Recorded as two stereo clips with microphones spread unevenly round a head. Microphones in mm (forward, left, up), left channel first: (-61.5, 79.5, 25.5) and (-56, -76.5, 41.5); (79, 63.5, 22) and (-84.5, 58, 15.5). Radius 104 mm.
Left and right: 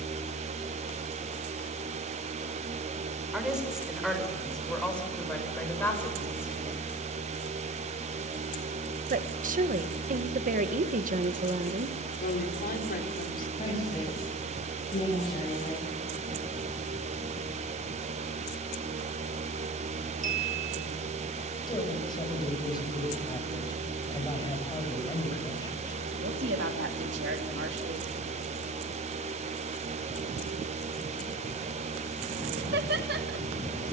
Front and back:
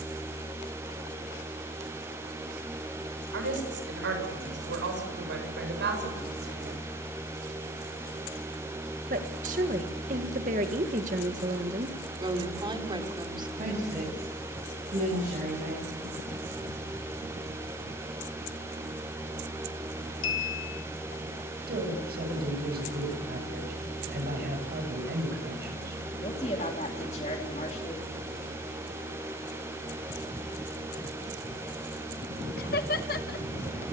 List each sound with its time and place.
3.3 s a woman speaking: 170° right, 7 m; by 6.8 s 165° left, 8 m
9.1 s a woman speaking: 125° right, 1.8 m
12.2 s a woman speaking: 120° left, 4 m
13.6 s a woman speaking: 140° left, 9.5 m
20.2 s a clink: 35° right, 1.8 m
21.7 s a man speaking: 155° left, 8.5 m
26.2 s a woman speaking: 60° right, 3 m
32.6 s laughter: 45° right, 1.2 m